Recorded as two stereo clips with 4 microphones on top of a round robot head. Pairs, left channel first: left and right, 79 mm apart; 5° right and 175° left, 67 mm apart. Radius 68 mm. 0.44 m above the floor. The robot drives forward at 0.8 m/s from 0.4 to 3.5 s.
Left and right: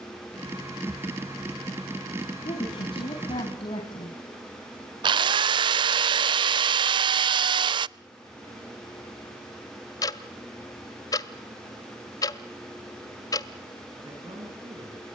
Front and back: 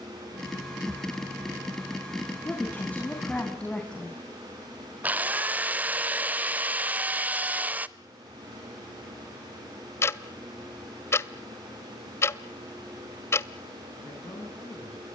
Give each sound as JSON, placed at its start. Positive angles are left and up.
{"t": 2.5, "sound": "a woman speaking", "azimuth_deg": 60, "distance_m": 4.0}
{"t": 5.0, "sound": "a drill", "azimuth_deg": -110, "distance_m": 0.5}
{"t": 10.0, "sound": "ticking", "azimuth_deg": 45, "distance_m": 1.5}
{"t": 14.0, "sound": "a man speaking", "azimuth_deg": -50, "distance_m": 6.0}